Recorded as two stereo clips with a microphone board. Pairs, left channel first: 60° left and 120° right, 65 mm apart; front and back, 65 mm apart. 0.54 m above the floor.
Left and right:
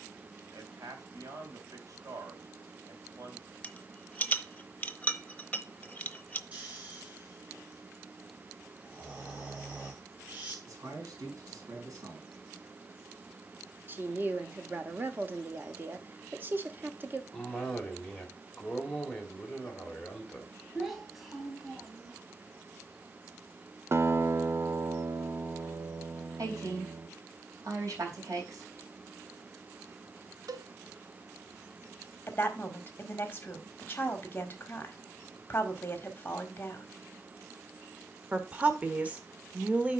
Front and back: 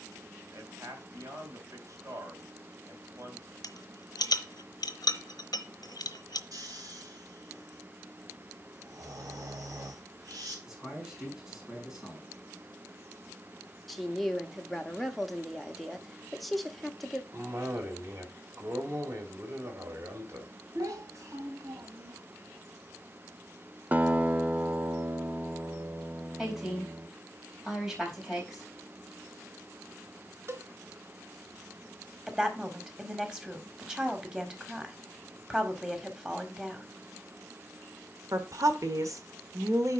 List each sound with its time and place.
0.5 s a man speaking: 145° right, 3 m
3.6 s a rattle: 5° right, 0.7 m
6.5 s snoring: 170° left, 3 m
10.7 s a man speaking: 95° right, 5 m
13.9 s a woman speaking: 85° right, 1.0 m
17.3 s a cough: 140° left, 2.5 m
20.8 s a child speaking: 150° left, 2.5 m
23.9 s a guitar: 130° right, 0.5 m
26.4 s a woman speaking: 90° right, 4 m
30.5 s a cowbell: 130° right, 0.9 m
32.3 s a woman speaking: 110° left, 1.7 m
38.3 s a woman speaking: 175° left, 1.4 m